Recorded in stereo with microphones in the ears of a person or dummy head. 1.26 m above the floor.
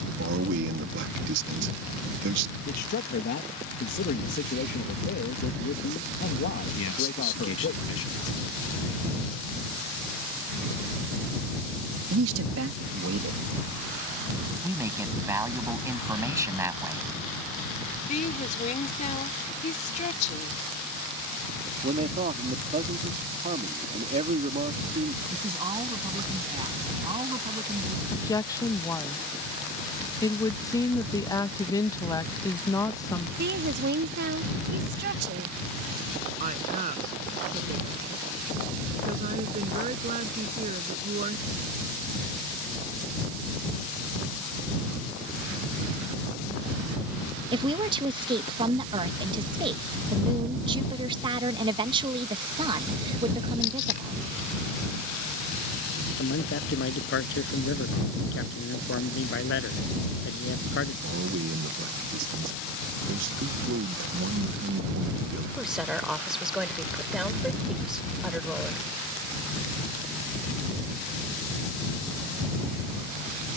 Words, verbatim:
far away in the black distance. There's it struck her that, considering the situation of affairs, it would be unwise yes, to break off her appointment. Mister Beth waited. We may get valuable information that way. See his wings now? He's stretching. When they thought in the pleasantest harmony, and every remark seemed... This is all Republicans ask. All Republicans... Objection one. It would seem that the active intellect is not something... See his wings now? He's stretching. I ask, because I have been very glad to hear that you are... If we were to escape from the Earth into space, the Moon, Jupiter, Saturn, and eventually the Sun would become invisible. A month after my departure from Rivercombe, the captain informed me by letter that he had parted away in the black distance. There's still room that one tiny point to go. Who said our office was going to be put down for thieves? Uttered Roland.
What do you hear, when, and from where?
0.2 s a man speaking: 70° right (ahead or behind)
2.7 s a man speaking: 65° left (ahead or behind)
6.8 s a man speaking: 75° left (ahead or behind)
12.1 s a man speaking: 70° right (ahead or behind)
14.6 s a man speaking: 10° right (ahead or behind)
18.1 s a woman speaking: 35° left (ahead or behind)
21.8 s a man speaking: 30° right (ahead or behind)
25.3 s a man speaking: 25° right (ahead or behind)
28.1 s a woman speaking: 25° left (ahead or behind)
33.4 s a woman speaking: 50° right (ahead or behind)
36.4 s a woman speaking: 40° right (ahead or behind)
47.5 s a woman speaking: 35° right (ahead or behind)
53.6 s tape being pulled: 55° left (ahead or behind)
56.2 s a man speaking: 65° left (ahead or behind)
61.0 s a man speaking: 60° right (ahead or behind)
65.6 s a woman speaking: 5° left (ahead or behind)